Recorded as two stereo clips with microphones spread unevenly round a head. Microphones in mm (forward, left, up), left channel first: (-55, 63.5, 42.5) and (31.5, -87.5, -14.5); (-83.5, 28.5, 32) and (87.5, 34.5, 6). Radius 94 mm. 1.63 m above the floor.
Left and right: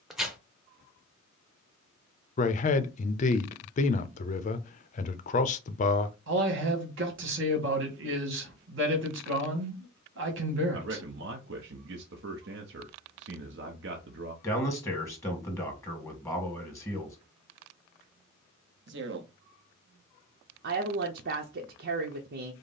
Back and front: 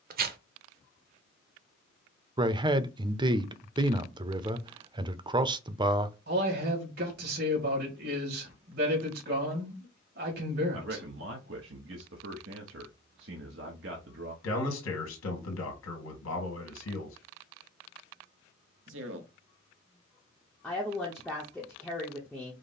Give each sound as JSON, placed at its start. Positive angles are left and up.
{"t": 0.1, "sound": "tearing paper", "azimuth_deg": 35, "distance_m": 0.7}
{"t": 2.4, "sound": "a man speaking", "azimuth_deg": 65, "distance_m": 0.5}
{"t": 6.3, "sound": "a man speaking", "azimuth_deg": -35, "distance_m": 1.9}
{"t": 10.7, "sound": "a man speaking", "azimuth_deg": -30, "distance_m": 0.8}
{"t": 14.4, "sound": "a man speaking", "azimuth_deg": -170, "distance_m": 1.7}
{"t": 18.9, "sound": "a man speaking", "azimuth_deg": -25, "distance_m": 0.9}
{"t": 20.6, "sound": "a woman speaking", "azimuth_deg": -90, "distance_m": 0.7}